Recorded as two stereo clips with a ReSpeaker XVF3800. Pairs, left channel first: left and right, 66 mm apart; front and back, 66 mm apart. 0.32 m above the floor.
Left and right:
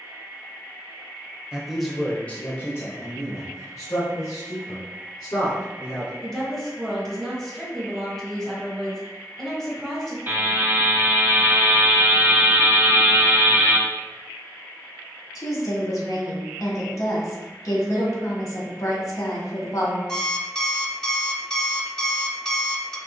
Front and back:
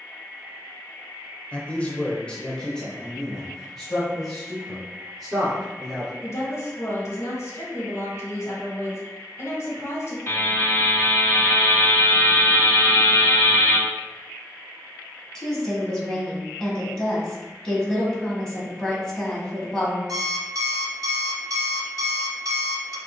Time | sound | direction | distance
1.5 | a man speaking | 35° right | 0.9 m
6.2 | a woman speaking | 10° left | 1.8 m
10.3 | a buzzer | 40° right | 1.7 m
15.3 | a woman speaking | 80° left | 1.7 m
20.1 | an alarm clock | 170° left | 0.7 m